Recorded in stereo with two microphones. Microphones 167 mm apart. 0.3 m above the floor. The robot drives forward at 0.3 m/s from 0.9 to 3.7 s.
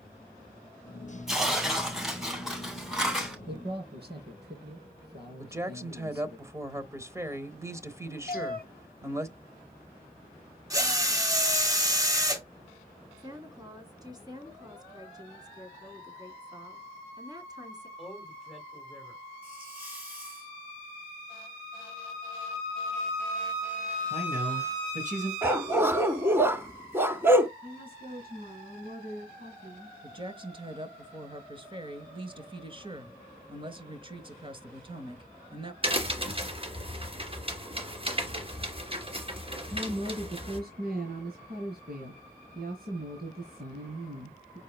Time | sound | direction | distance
1.3 | tearing paper | centre (ahead or behind) | 3 m
3.5 | a man speaking | 80° right | 5 m
5.4 | a woman speaking | 15° right (ahead or behind) | 0.9 m
8.3 | a cat meowing | 60° left (ahead or behind) | 0.6 m
10.7 | a drill | 20° right (ahead or behind) | 2.5 m
13.2 | a woman speaking | 25° right (ahead or behind) | 2.5 m
18.0 | a man speaking | centre (ahead or behind) | 1.7 m
19.4 | a hiss | 10° right (ahead or behind) | 3 m
24.1 | a man speaking | 50° right (ahead or behind) | 3.5 m
25.4 | a dog barking | 15° right (ahead or behind) | 0.8 m
27.6 | a woman speaking | 65° right (ahead or behind) | 3.5 m
30.0 | a woman speaking | 30° right (ahead or behind) | 1.4 m
35.8 | a crack | 35° right (ahead or behind) | 3 m
39.6 | a woman speaking | 65° right (ahead or behind) | 3 m